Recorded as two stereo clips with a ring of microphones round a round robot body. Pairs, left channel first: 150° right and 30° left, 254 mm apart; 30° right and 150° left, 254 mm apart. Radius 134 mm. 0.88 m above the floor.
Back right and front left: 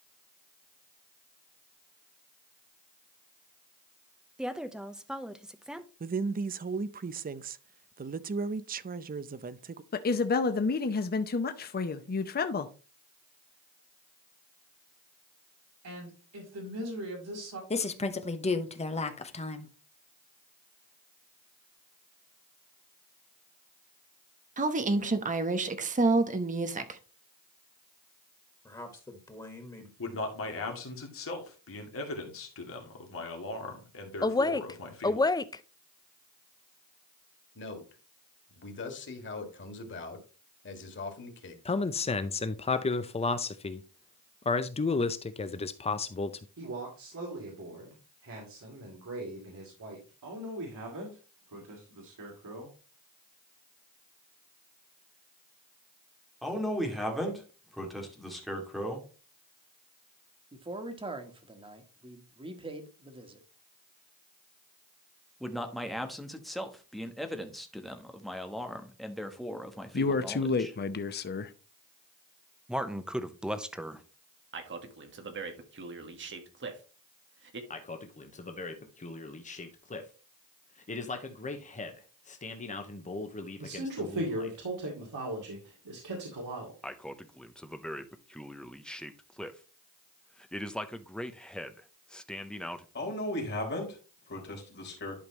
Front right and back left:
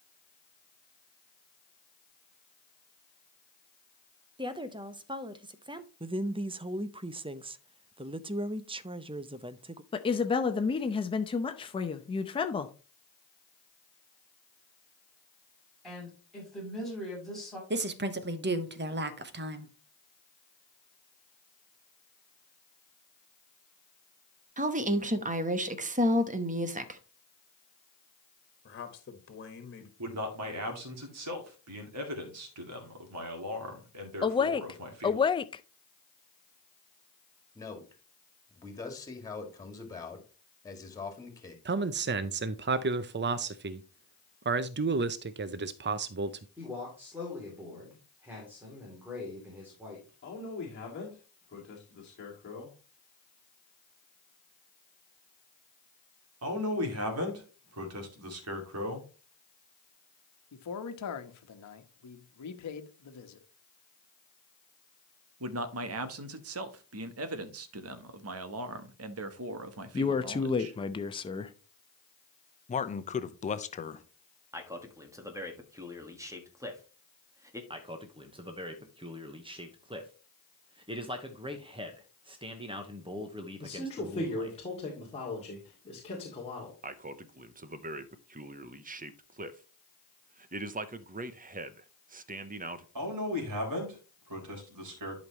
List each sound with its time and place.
4.4 s a woman speaking: 115° left, 0.8 m
6.0 s a woman speaking: 80° left, 0.6 m
9.9 s a woman speaking: 100° right, 0.6 m
15.8 s a woman speaking: 60° left, 7 m
17.7 s a woman speaking: 160° left, 1.0 m
24.6 s a woman speaking: 90° left, 1.0 m
28.6 s a man speaking: 75° right, 1.4 m
30.0 s a man speaking: 170° left, 2.5 m
34.2 s a woman speaking: 85° right, 0.5 m
37.5 s a man speaking: 105° right, 1.9 m
41.6 s a man speaking: 155° left, 0.6 m
46.6 s a man speaking: 65° left, 3 m
50.2 s a man speaking: 20° left, 2.5 m
56.4 s a man speaking: 120° left, 2.5 m
60.5 s a man speaking: 40° right, 1.1 m
65.4 s a man speaking: 120° left, 1.0 m
69.9 s a man speaking: 100° right, 0.7 m
72.7 s a man speaking: 55° right, 0.8 m
74.5 s a man speaking: 70° left, 1.6 m
77.7 s a man speaking: 165° right, 1.0 m
83.6 s a man speaking: 40° left, 2 m
86.8 s a man speaking: 125° left, 0.8 m
93.0 s a man speaking: 160° left, 3.5 m